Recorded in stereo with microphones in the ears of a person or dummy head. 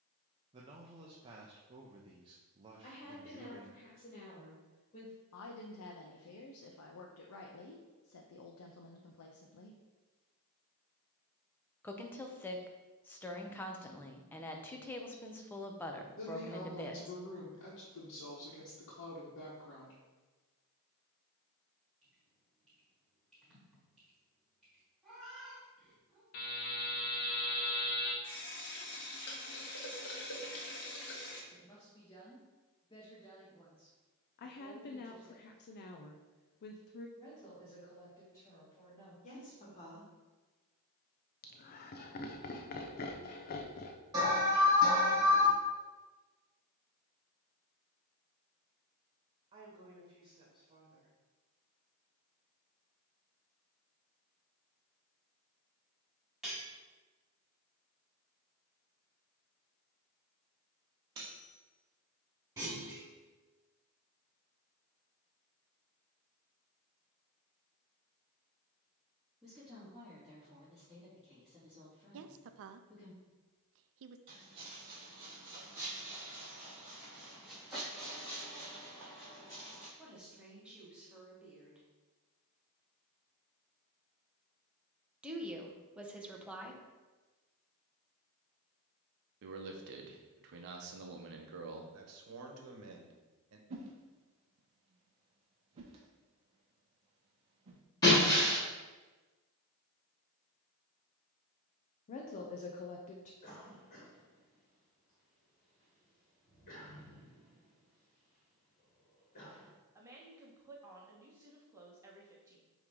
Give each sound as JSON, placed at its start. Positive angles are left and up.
{"t": 0.5, "sound": "a man speaking", "side_deg": -25, "distance_m": 0.7}
{"t": 2.8, "sound": "a woman speaking", "side_deg": 40, "distance_m": 1.8}
{"t": 5.3, "sound": "a woman speaking", "side_deg": 75, "distance_m": 0.7}
{"t": 11.8, "sound": "a woman speaking", "side_deg": 10, "distance_m": 0.7}
{"t": 16.2, "sound": "a woman speaking", "side_deg": 65, "distance_m": 1.3}
{"t": 22.0, "sound": "dripping", "side_deg": 0, "distance_m": 1.4}
{"t": 25.0, "sound": "a cat meowing", "side_deg": 0, "distance_m": 1.7}
{"t": 26.3, "sound": "a buzzer", "side_deg": 35, "distance_m": 1.1}
{"t": 28.2, "sound": "a running tap", "side_deg": 55, "distance_m": 1.2}
{"t": 31.5, "sound": "a woman speaking", "side_deg": 20, "distance_m": 1.9}
{"t": 34.4, "sound": "a woman speaking", "side_deg": 50, "distance_m": 0.5}
{"t": 37.2, "sound": "a woman speaking", "side_deg": 15, "distance_m": 3.0}
{"t": 39.2, "sound": "a woman speaking", "side_deg": 35, "distance_m": 2.0}
{"t": 41.4, "sound": "laughter", "side_deg": 45, "distance_m": 0.7}
{"t": 44.1, "sound": "an alarm", "side_deg": -20, "distance_m": 2.5}
{"t": 49.5, "sound": "a woman speaking", "side_deg": -30, "distance_m": 1.5}
{"t": 56.4, "sound": "cutlery clinking", "side_deg": -5, "distance_m": 2.0}
{"t": 61.1, "sound": "cutlery clinking", "side_deg": -25, "distance_m": 1.3}
{"t": 62.6, "sound": "a clunk", "side_deg": -20, "distance_m": 1.9}
{"t": 69.4, "sound": "a woman speaking", "side_deg": -5, "distance_m": 2.5}
{"t": 72.1, "sound": "a woman speaking", "side_deg": -70, "distance_m": 0.6}
{"t": 74.3, "sound": "footsteps", "side_deg": -35, "distance_m": 2.5}
{"t": 80.0, "sound": "a woman speaking", "side_deg": -10, "distance_m": 1.5}
{"t": 85.2, "sound": "a woman speaking", "side_deg": -5, "distance_m": 0.9}
{"t": 89.4, "sound": "a man speaking", "side_deg": -55, "distance_m": 0.8}
{"t": 91.9, "sound": "a man speaking", "side_deg": -80, "distance_m": 1.1}
{"t": 93.7, "sound": "a whoosh", "side_deg": -35, "distance_m": 0.7}
{"t": 98.0, "sound": "breaking glass", "side_deg": 15, "distance_m": 1.4}
{"t": 102.1, "sound": "a woman speaking", "side_deg": 35, "distance_m": 0.5}
{"t": 103.4, "sound": "a cough", "side_deg": 40, "distance_m": 2.0}
{"t": 110.0, "sound": "a woman speaking", "side_deg": -15, "distance_m": 1.1}